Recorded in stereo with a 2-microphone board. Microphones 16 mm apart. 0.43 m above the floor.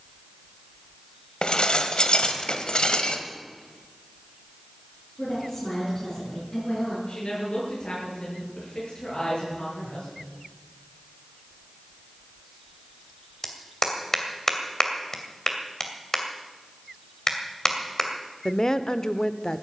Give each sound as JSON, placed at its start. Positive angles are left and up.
{"t": 1.4, "sound": "dishes clattering", "side_deg": 65, "distance_m": 1.4}
{"t": 5.2, "sound": "a woman speaking", "side_deg": 40, "distance_m": 6.5}
{"t": 7.1, "sound": "a woman speaking", "side_deg": 80, "distance_m": 9.0}
{"t": 13.4, "sound": "a clap", "side_deg": 25, "distance_m": 2.0}
{"t": 18.4, "sound": "a woman speaking", "side_deg": 35, "distance_m": 0.8}